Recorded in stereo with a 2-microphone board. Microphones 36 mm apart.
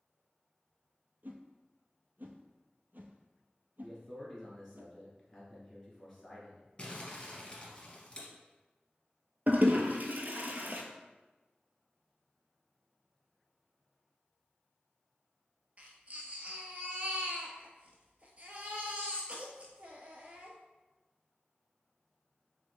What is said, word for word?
The authorities on this subject have been heretofore cited.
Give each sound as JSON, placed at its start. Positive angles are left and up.
{"t": 1.2, "sound": "a whoosh", "side_deg": -65, "distance_m": 0.6}
{"t": 3.8, "sound": "a man speaking", "side_deg": 5, "distance_m": 1.2}
{"t": 6.8, "sound": "crumpling", "side_deg": 25, "distance_m": 1.2}
{"t": 9.5, "sound": "a toilet flushing", "side_deg": -60, "distance_m": 0.6}
{"t": 15.8, "sound": "a baby crying", "side_deg": -40, "distance_m": 0.8}